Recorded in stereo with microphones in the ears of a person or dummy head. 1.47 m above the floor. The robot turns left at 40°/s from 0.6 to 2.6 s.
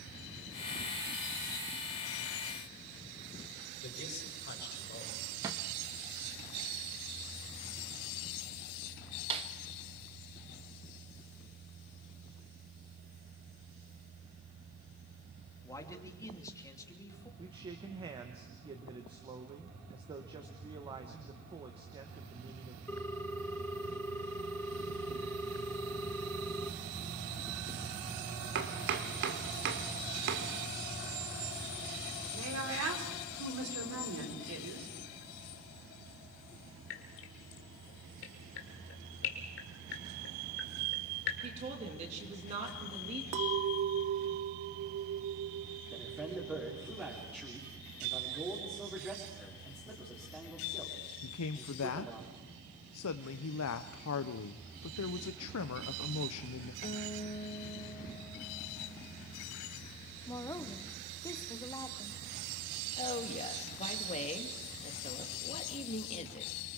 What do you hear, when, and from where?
3.8 s a man speaking: 55° left (ahead or behind), 5 m
5.4 s a thud: 15° right (ahead or behind), 0.8 m
9.3 s a snare drum: 35° right (ahead or behind), 1.3 m
15.6 s a man speaking: 15° left (ahead or behind), 3 m
17.4 s a man speaking: 25° right (ahead or behind), 1.1 m
22.9 s a ringtone: 10° left (ahead or behind), 0.8 m
28.6 s chopping: 50° right (ahead or behind), 1.6 m
32.3 s a woman speaking: 85° right, 4 m
36.9 s dripping: 60° left (ahead or behind), 1.9 m
41.4 s a woman speaking: 40° right (ahead or behind), 3 m
43.3 s a clink: 35° right (ahead or behind), 0.6 m
45.9 s a man speaking: 10° right (ahead or behind), 3 m
51.2 s a man speaking: 70° left (ahead or behind), 0.6 m
56.8 s a guitar: 40° left (ahead or behind), 1.7 m
60.3 s a woman speaking: 15° left (ahead or behind), 1.0 m
63.0 s a woman speaking: 35° left (ahead or behind), 2 m